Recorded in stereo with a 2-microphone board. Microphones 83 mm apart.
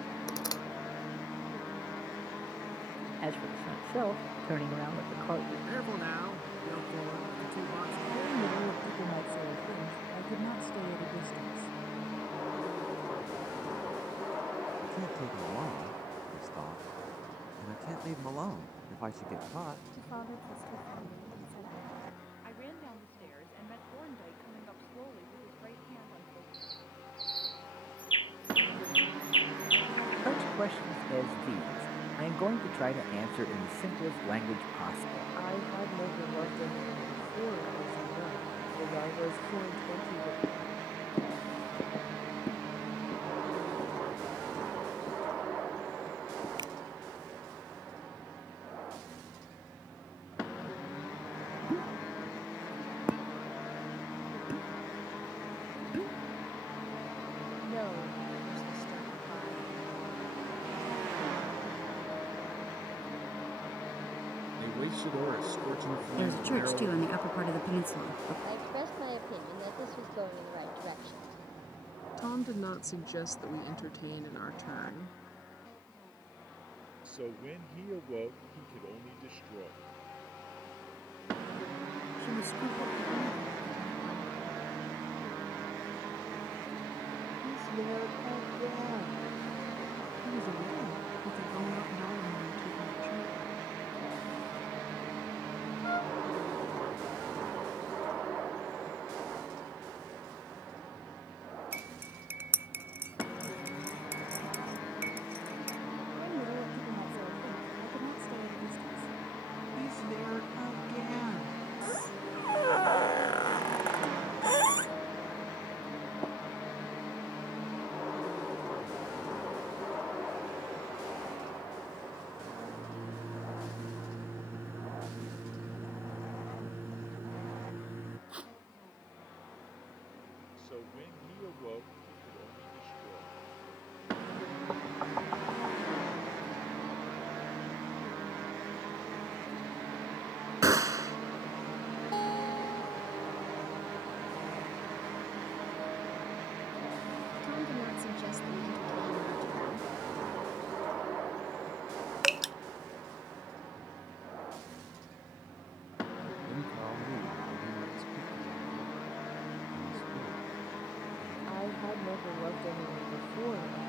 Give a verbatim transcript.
As for the front shelf, turning around with the cart. Careful now. You'll fall off the two boxes. In the middle of people might say things, I could not stay at a distance. I can't take him alone, Chris thought. And I can't leave him alone if I should get caught. Your father kissed her family and said that. I ran down the stairs and met Thorndyke coming up slowly with his right hand on both. Such questions as these I am going to try to answer in the simplest language possible. I had never loved anyone before I was young, and I was four and twenty with him. No, was the start of mine. Wasted or a scorching flame. There's a church, too, on the upper part of the peninsula. I expressed my opinion that this was going in the right direction. Tom did not suggest that we entertain in our turn. So when he awoke, he could only destroy. She was scooped He's Lord of God. He was a man who could go up and down and take on the church. So when he awoke, he could only destroy. Tom did not suggest that we entertain our turn. Then Carl knew that he might speak to him. I had never loved anyone before.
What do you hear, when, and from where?
0.3 s crushing: 50° left (ahead or behind)
3.2 s a man speaking: 10° right (ahead or behind)
5.7 s a man speaking: 25° right (ahead or behind)
8.1 s a woman speaking: 75° left (ahead or behind)
14.8 s a man speaking: 5° right (ahead or behind)
20.0 s a woman speaking: 55° left (ahead or behind)
22.4 s a woman speaking: 20° left (ahead or behind)
26.5 s a bird: 85° left
30.2 s a man speaking: centre (ahead or behind)
35.4 s a woman speaking: 30° left (ahead or behind)
40.4 s footsteps: 5° right (ahead or behind); by 46.5 s 70° left (ahead or behind)
46.6 s a finger snap: 60° right (ahead or behind)
51.7 s a pop: 15° right (ahead or behind)
57.6 s a woman speaking: 10° left (ahead or behind)
64.6 s a man speaking: 55° right (ahead or behind)
66.2 s a woman speaking: 25° left (ahead or behind)
68.5 s a woman speaking: 60° right (ahead or behind)
72.2 s a woman speaking: 45° left (ahead or behind)
77.0 s a man speaking: 15° right (ahead or behind)
82.2 s a woman speaking: 30° left (ahead or behind)
87.4 s a woman speaking: 40° right (ahead or behind)
90.2 s a woman speaking: 25° right (ahead or behind)
95.8 s a trumpet: 50° left (ahead or behind)
101.7 s cutlery clinking: 25° right (ahead or behind)
106.2 s a woman speaking: 80° right
109.8 s a woman speaking: 5° left (ahead or behind)
111.8 s a squeak: 55° left (ahead or behind)
116.2 s tapping: 30° left (ahead or behind)
122.4 s a microwave: 30° right (ahead or behind)
128.3 s tape being pulled: 15° right (ahead or behind)
130.6 s a man speaking: 10° left (ahead or behind)
134.7 s knocking: 5° right (ahead or behind)
140.6 s a gunshot: 45° right (ahead or behind)
142.1 s a guitar: 70° left (ahead or behind)
147.4 s a woman speaking: 55° right (ahead or behind)
152.2 s dripping: 5° right (ahead or behind)
156.5 s a man speaking: 50° right (ahead or behind)
161.5 s a woman speaking: 20° left (ahead or behind)